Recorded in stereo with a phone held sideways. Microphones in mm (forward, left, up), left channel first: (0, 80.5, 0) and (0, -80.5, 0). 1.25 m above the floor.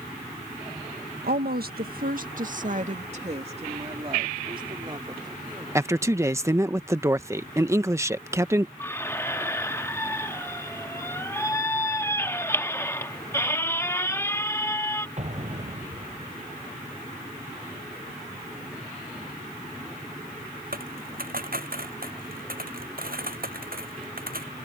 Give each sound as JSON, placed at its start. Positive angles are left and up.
{"t": 1.2, "sound": "a woman speaking", "side_deg": -75}
{"t": 5.8, "sound": "a man speaking", "side_deg": -20}
{"t": 8.8, "sound": "a squeak", "side_deg": 15}
{"t": 15.2, "sound": "an explosion", "side_deg": -45}
{"t": 20.7, "sound": "a dropped coin", "side_deg": -65}